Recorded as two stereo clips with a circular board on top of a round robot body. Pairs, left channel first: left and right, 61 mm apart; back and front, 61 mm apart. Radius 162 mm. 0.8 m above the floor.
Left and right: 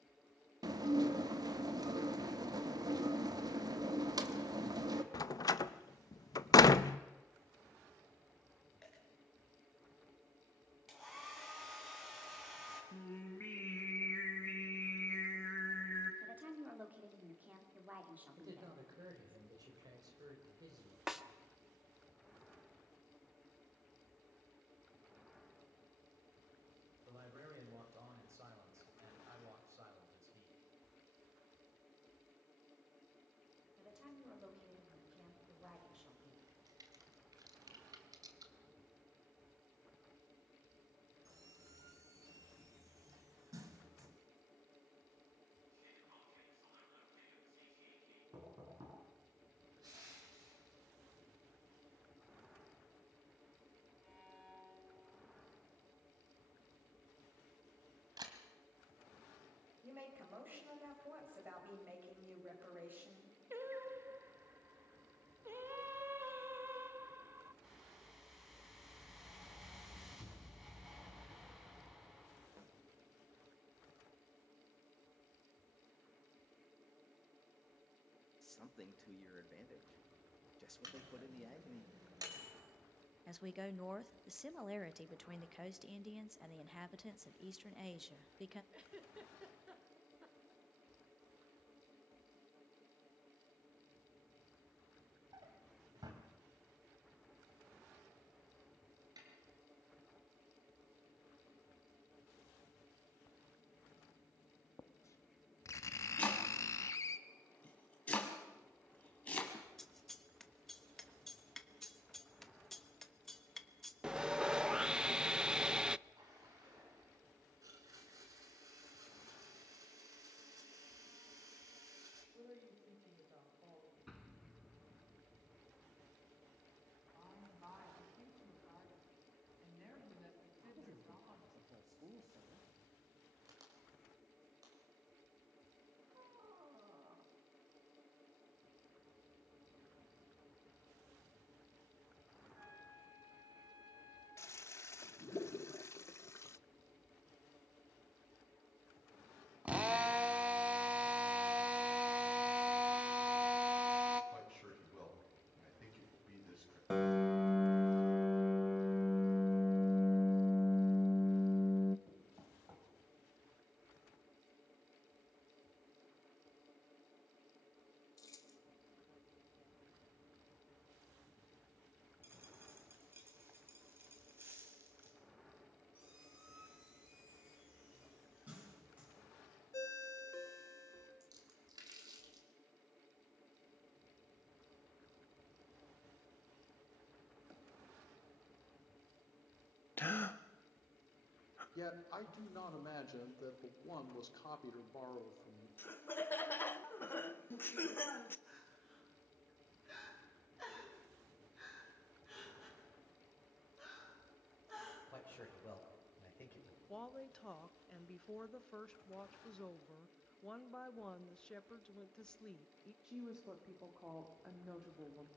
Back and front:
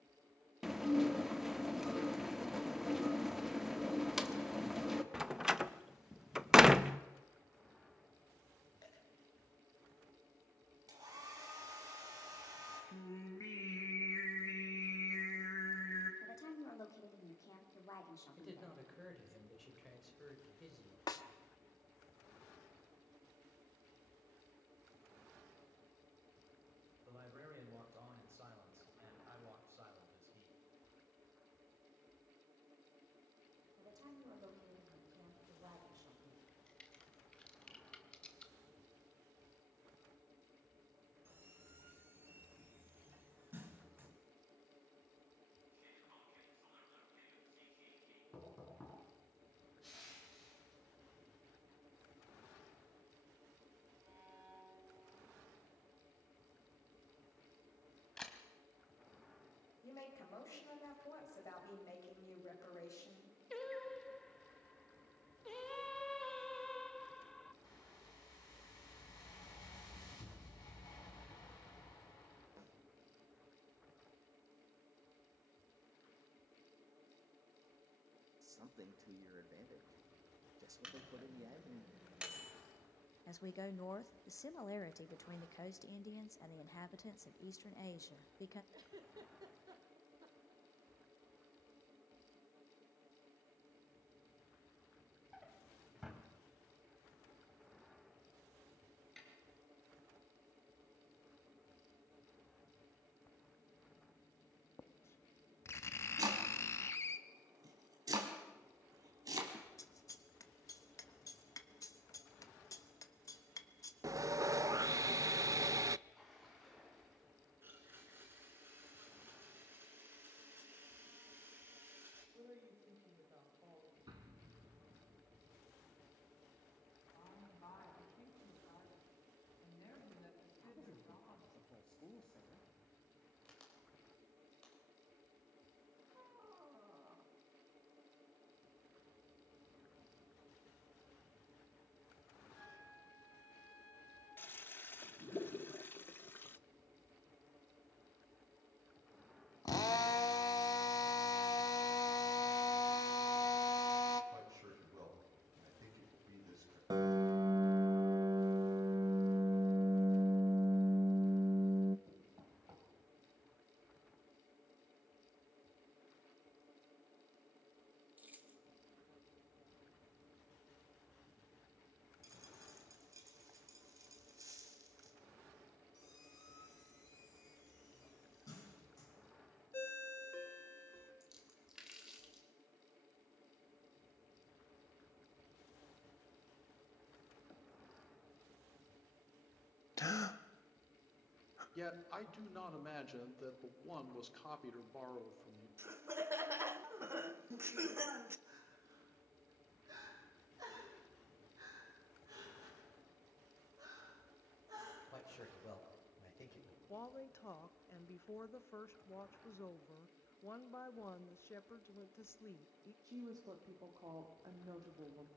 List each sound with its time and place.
0.6 s dishes clattering: 85° right, 1.3 m
5.1 s a door slam: 80° left, 0.6 m
8.8 s a dropped coin: 170° left, 4 m
10.9 s a hair dryer: 5° right, 5.5 m
12.9 s singing: 145° left, 2 m
16.2 s a woman speaking: 155° right, 3 m
18.4 s a man speaking: 90° right, 5 m
21.1 s a snare drum: 175° right, 1.0 m
27.1 s a man speaking: 50° right, 4.5 m
33.8 s a woman speaking: 10° right, 5 m
36.5 s a crack: 105° right, 1.7 m
41.2 s a squeak: 60° right, 1.2 m
45.7 s whispering: 60° right, 9 m
48.3 s knocking: 105° right, 6.5 m
49.8 s crushing: 90° right, 9.5 m
54.0 s a violin: 20° right, 7 m
58.2 s a camera shutter: 100° right, 1.6 m
59.8 s a woman speaking: 150° right, 5.5 m
63.5 s singing: 110° right, 0.7 m
67.6 s a whoosh: 175° right, 7 m
72.6 s a snare drum: 45° right, 2.5 m
78.4 s a man speaking: 5° left, 1.6 m
80.8 s a microwave: 75° right, 3.5 m
83.3 s a woman speaking: 175° right, 1.0 m
88.7 s a giggle: 15° right, 0.9 m
95.3 s a drawer: 85° right, 2.5 m
99.2 s a snare drum: 95° right, 4.5 m
103.3 s writing: 130° left, 0.5 m
106.2 s chopping: 20° left, 2 m
109.8 s scissors: 175° left, 1.5 m
114.0 s sawing: 15° right, 0.5 m
116.1 s a splash: 95° right, 8 m
117.6 s a blender: 55° right, 1.8 m
122.3 s a woman speaking: 45° right, 6 m
124.1 s an explosion: straight ahead, 1.3 m
127.1 s a woman speaking: 175° right, 6 m
130.6 s a woman speaking: 105° right, 2.0 m
133.4 s a crack: 105° right, 5.5 m
136.1 s a squeak: 60° right, 0.9 m
142.6 s a flute: 120° right, 9.5 m
144.4 s a toilet flushing: 125° left, 0.5 m
149.7 s a drill: 160° right, 0.9 m
154.3 s a man speaking: 15° right, 7.5 m
156.9 s a piano: 5° right, 0.7 m
162.1 s knocking: 35° right, 3.5 m
168.2 s keys jangling: 65° left, 0.9 m
172.2 s a dropped coin: 35° right, 1.5 m
175.9 s a squeak: 155° right, 6.5 m
179.7 s a ringtone: 125° left, 2 m
181.2 s a splash: 80° right, 3 m
187.5 s tapping: 170° right, 3 m
190.0 s a gasp: 145° left, 0.8 m
191.8 s a man speaking: 90° left, 2 m
195.8 s laughter: 40° left, 1.0 m
198.5 s crying: 5° right, 5 m
205.1 s a man speaking: 150° left, 4.5 m
206.9 s a woman speaking: 160° left, 1.2 m
213.0 s a woman speaking: 10° right, 1.8 m